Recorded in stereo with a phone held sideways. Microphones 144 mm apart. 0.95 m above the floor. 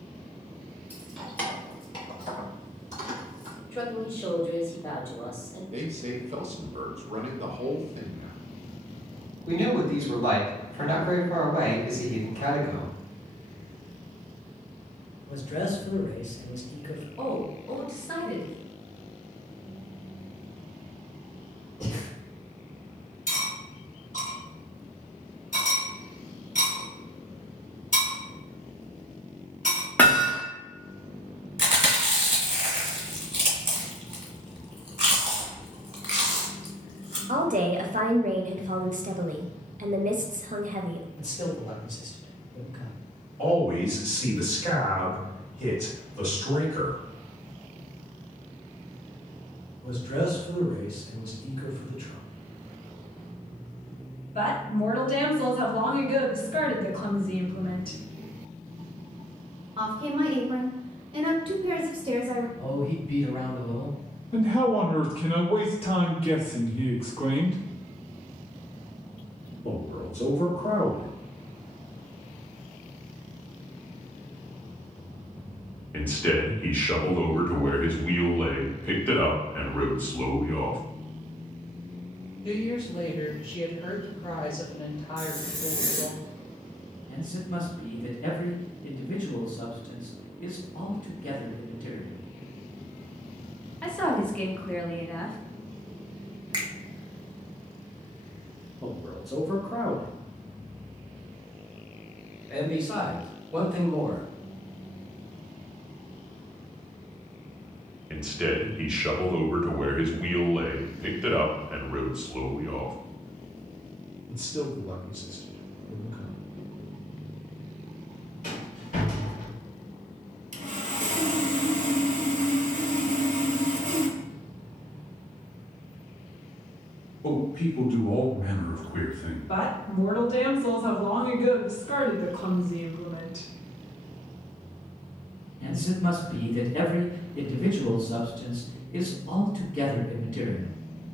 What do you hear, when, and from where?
0.9 s keys jangling: 15° right (ahead or behind), 0.7 m; by 3.5 s 60° left (ahead or behind), 1.7 m
3.7 s a woman speaking: 20° left (ahead or behind), 1.3 m
5.7 s a man speaking: 50° right (ahead or behind), 0.7 m
9.5 s a man speaking: 55° left (ahead or behind), 1.9 m
15.3 s a man speaking: 55° left (ahead or behind), 0.7 m
17.2 s a woman speaking: 15° left (ahead or behind), 1.5 m
21.8 s breathing: 55° left (ahead or behind), 1.3 m
23.3 s cutlery clinking: 60° left (ahead or behind), 1.0 m
30.0 s hammering: 10° left (ahead or behind), 0.9 m
31.6 s chewing: 40° right (ahead or behind), 1.3 m
37.3 s a woman speaking: 60° right (ahead or behind), 0.5 m
41.1 s a man speaking: 55° left (ahead or behind), 1.7 m
43.4 s a man speaking: 55° left (ahead or behind), 1.9 m
49.8 s a man speaking: 35° left (ahead or behind), 1.7 m
54.4 s a woman speaking: 80° left, 1.9 m
59.8 s a woman speaking: 35° right (ahead or behind), 0.6 m
62.6 s a man speaking: 45° left (ahead or behind), 1.9 m
64.3 s a man speaking: 40° left (ahead or behind), 1.0 m
69.6 s a man speaking: 50° left (ahead or behind), 1.2 m
75.9 s a man speaking: 10° left (ahead or behind), 0.9 m
82.4 s a woman speaking: 35° left (ahead or behind), 1.5 m
85.2 s a zipper: 5° left (ahead or behind), 0.9 m
87.1 s a man speaking: 65° left (ahead or behind), 1.4 m
93.8 s a woman speaking: 10° left (ahead or behind), 0.6 m
96.5 s a finger snap: 30° right (ahead or behind), 0.6 m
98.8 s a man speaking: centre (ahead or behind), 0.6 m
102.5 s a man speaking: 5° right (ahead or behind), 0.9 m
108.1 s a man speaking: 5° right (ahead or behind), 0.7 m
114.3 s a man speaking: 75° left (ahead or behind), 1.4 m
118.4 s a rattle: 70° left (ahead or behind), 1.1 m
120.5 s sawing: 60° right (ahead or behind), 0.6 m
127.2 s a man speaking: 75° left (ahead or behind), 1.0 m
129.5 s a woman speaking: 50° left (ahead or behind), 1.6 m
135.6 s a man speaking: 70° left (ahead or behind), 1.9 m